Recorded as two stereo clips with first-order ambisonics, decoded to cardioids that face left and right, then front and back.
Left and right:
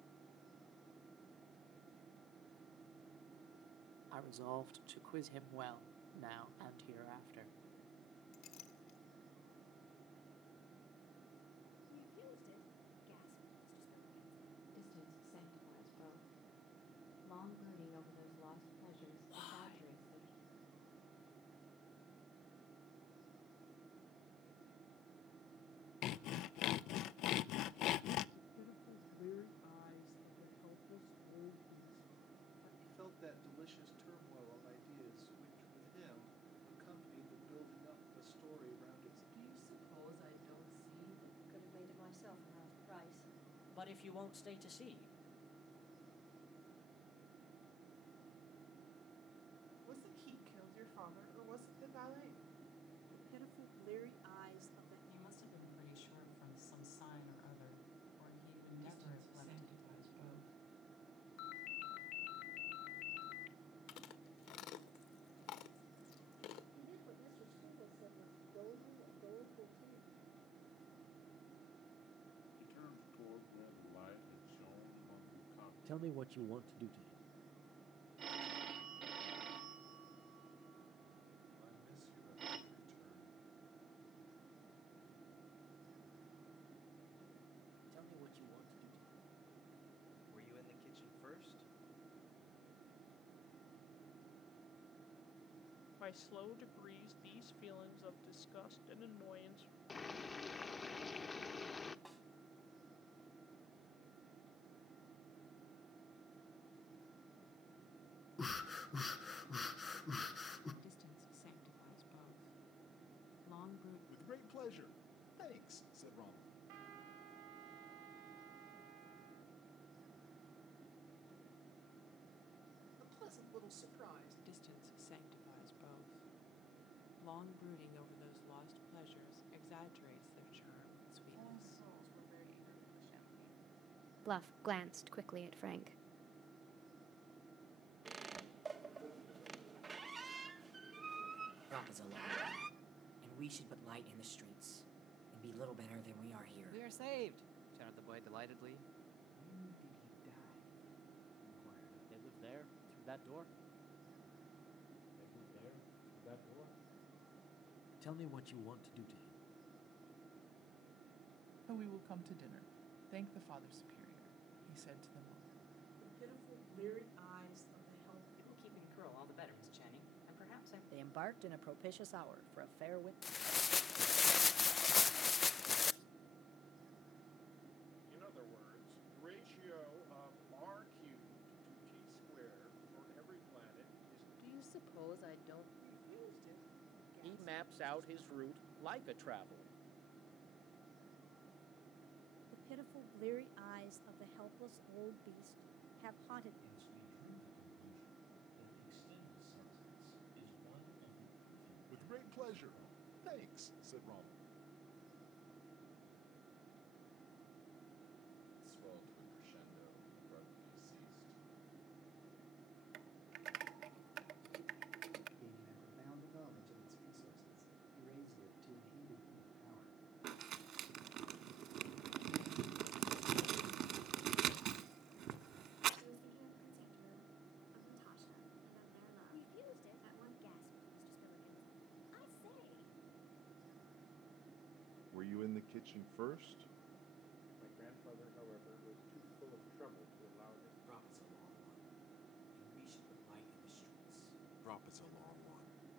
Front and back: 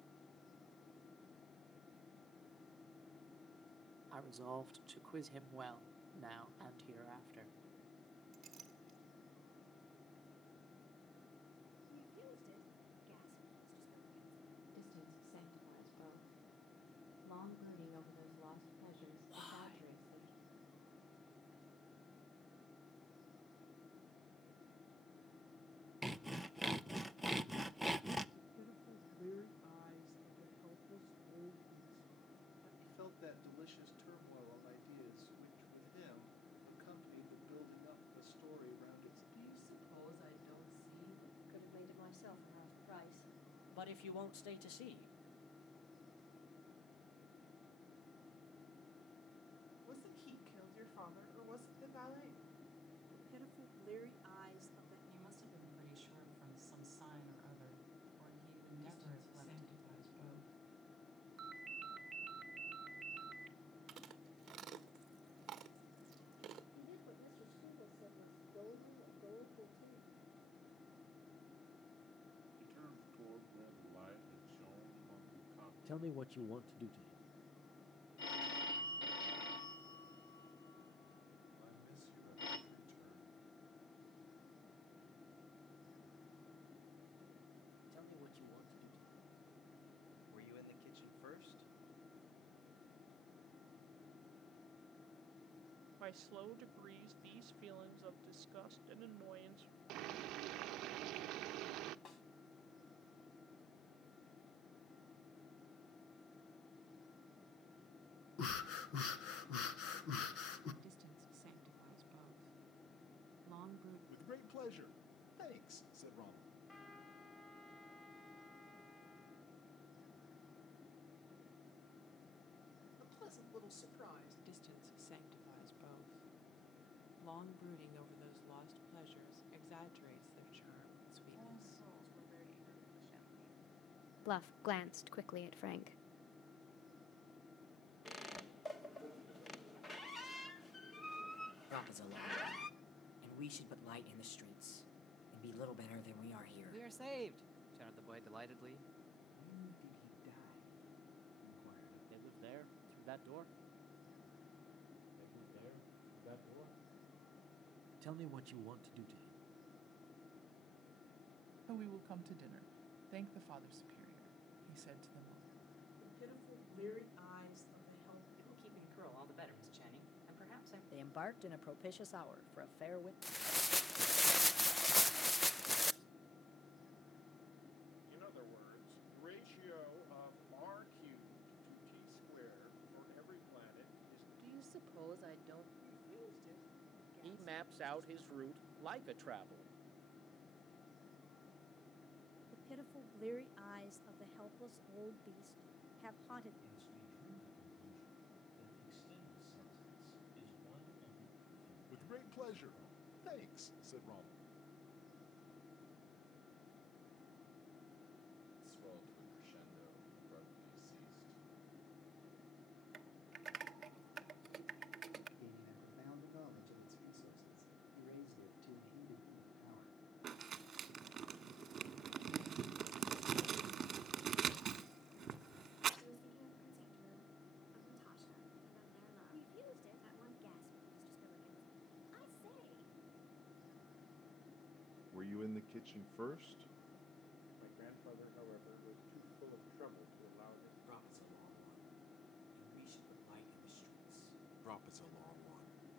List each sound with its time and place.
4.1 s a woman speaking: 105° right, 1.1 m
8.3 s a clink: 115° left, 1.8 m
11.9 s a woman speaking: 70° left, 3 m
14.7 s a woman speaking: 35° left, 3 m
19.3 s whispering: 65° left, 1.3 m
26.0 s sawing: 90° left, 0.6 m
28.4 s a woman speaking: 65° left, 1.3 m
32.8 s a man speaking: 15° right, 3.5 m
39.3 s a woman speaking: 30° right, 10 m
41.4 s a woman speaking: straight ahead, 4.5 m
43.7 s a man speaking: 20° left, 2 m
49.9 s a woman speaking: 50° right, 4.5 m
53.1 s a woman speaking: 100° right, 1.1 m
55.1 s a woman speaking: 100° left, 6.5 m
58.8 s a woman speaking: 65° right, 10 m
61.4 s a ringtone: 115° left, 1.5 m
63.9 s chewing: 120° left, 1.6 m
66.8 s a woman speaking: 45° right, 3.5 m
72.6 s a man speaking: 95° left, 2.5 m
75.8 s a man speaking: 65° right, 0.6 m
78.2 s a phone ringing: 30° right, 3 m
81.6 s a man speaking: 25° right, 5.5 m
87.9 s a man speaking: 50° right, 3 m
90.3 s a man speaking: 15° left, 1.7 m
96.0 s a woman speaking: 140° left, 0.7 m
99.9 s boiling: 160° left, 0.9 m
102.0 s a snare drum: straight ahead, 1.5 m
108.4 s breathing: 20° left, 2.5 m
110.8 s a woman speaking: 135° left, 1.7 m
114.1 s a man speaking: 40° left, 2 m
116.7 s a trumpet: 75° right, 6.5 m
123.0 s a woman speaking: 40° right, 5 m
124.5 s a woman speaking: 45° left, 1.5 m
131.3 s a woman speaking: 85° right, 4 m
134.2 s a woman speaking: 30° right, 0.7 m
138.1 s a squeak: 50° right, 1.0 m
141.7 s a man speaking: 30° right, 1.6 m
146.7 s a man speaking: 100° right, 0.6 m
149.3 s a man speaking: straight ahead, 2.5 m
152.1 s a man speaking: 165° right, 0.6 m
155.2 s a man speaking: 30° left, 6.5 m
158.0 s a man speaking: 145° left, 1.4 m
161.7 s a woman speaking: 135° right, 1.1 m
166.0 s a woman speaking: 40° right, 7 m
168.4 s a man speaking: 65° left, 5 m
170.9 s a man speaking: 65° right, 0.7 m
173.2 s tearing paper: 70° left, 0.5 m
178.1 s a man speaking: 15° right, 2.5 m
184.4 s a woman speaking: 125° left, 1.0 m
185.8 s a woman speaking: 80° right, 2 m
187.2 s a man speaking: 125° right, 0.6 m
192.5 s a woman speaking: 85° right, 0.8 m
196.6 s a man speaking: 70° right, 9.5 m
201.9 s a man speaking: 55° right, 0.7 m
208.5 s a man speaking: 45° right, 7.5 m
212.9 s typing on a keyboard: 115° right, 0.9 m
215.4 s a man speaking: 15° right, 4 m
220.2 s crumpling: 125° right, 1.6 m
226.0 s a woman speaking: 80° right, 8 m
229.3 s a woman speaking: 55° left, 1.0 m
235.1 s a man speaking: 85° right, 0.7 m
237.6 s a man speaking: 10° left, 2.5 m
240.9 s a man speaking: 10° right, 6.5 m
244.6 s a man speaking: 50° left, 0.9 m